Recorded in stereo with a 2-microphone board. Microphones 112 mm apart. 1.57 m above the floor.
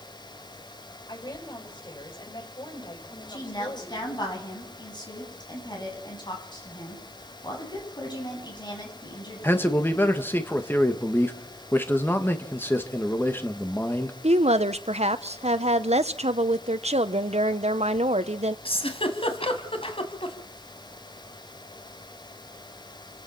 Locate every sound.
1.1 s a woman speaking: 45° left (ahead or behind), 6.5 m
3.3 s a woman speaking: 40° left (ahead or behind), 10 m
9.4 s a man speaking: 20° left (ahead or behind), 2.5 m
14.2 s a woman speaking: 70° right (ahead or behind), 1.1 m
18.6 s a giggle: 55° left (ahead or behind), 2.5 m